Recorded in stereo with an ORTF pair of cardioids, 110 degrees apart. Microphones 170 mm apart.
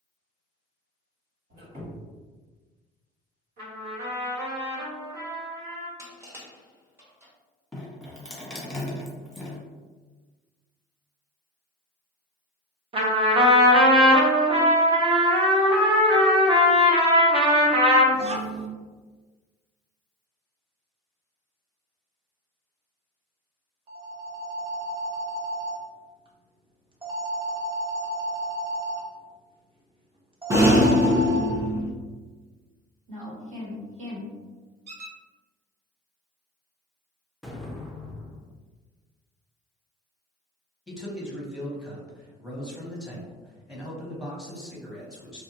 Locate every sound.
1.5 s a squeak: 60° right, 1.4 m
3.6 s a trumpet: 70° right, 1.6 m
6.0 s crushing: 15° right, 0.9 m
7.7 s dripping: 5° left, 1.0 m
12.9 s a trumpet: 30° right, 0.7 m
18.1 s a child speaking: 40° right, 0.6 m
23.9 s a phone ringing: 30° right, 0.8 m
30.5 s a rattle: 15° right, 0.6 m
33.1 s a woman speaking: 45° right, 1.2 m
34.9 s a squeak: 40° right, 0.5 m
37.4 s an explosion: 5° left, 0.5 m
40.9 s a man speaking: 5° right, 1.0 m